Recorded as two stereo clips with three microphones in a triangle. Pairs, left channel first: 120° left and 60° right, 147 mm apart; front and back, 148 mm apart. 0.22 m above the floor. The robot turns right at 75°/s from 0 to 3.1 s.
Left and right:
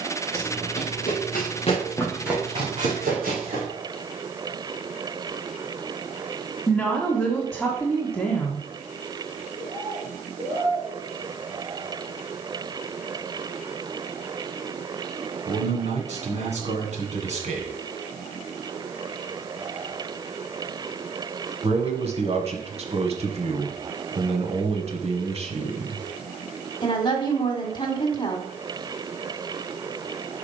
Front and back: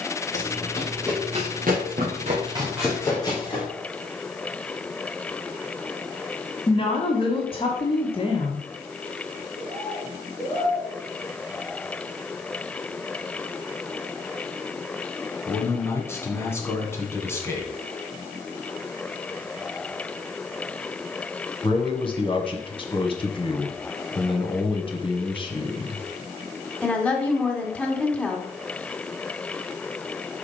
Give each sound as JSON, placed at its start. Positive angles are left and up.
{"t": 0.3, "sound": "running footsteps", "azimuth_deg": 35, "distance_m": 2.5}
{"t": 6.7, "sound": "a woman speaking", "azimuth_deg": 40, "distance_m": 1.4}
{"t": 9.6, "sound": "a bird", "azimuth_deg": -55, "distance_m": 3.5}
{"t": 15.5, "sound": "a man speaking", "azimuth_deg": -70, "distance_m": 2.0}
{"t": 21.6, "sound": "a man speaking", "azimuth_deg": -40, "distance_m": 1.4}
{"t": 26.8, "sound": "a woman speaking", "azimuth_deg": 80, "distance_m": 1.6}